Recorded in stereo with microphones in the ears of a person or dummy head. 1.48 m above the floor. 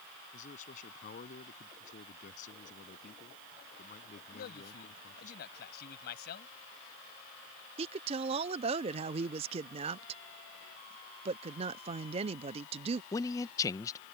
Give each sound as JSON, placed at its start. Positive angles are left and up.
{"t": 0.3, "sound": "a man speaking", "side_deg": 45}
{"t": 4.3, "sound": "a man speaking", "side_deg": 55}
{"t": 7.8, "sound": "a woman speaking", "side_deg": -35}
{"t": 13.1, "sound": "a man speaking", "side_deg": 20}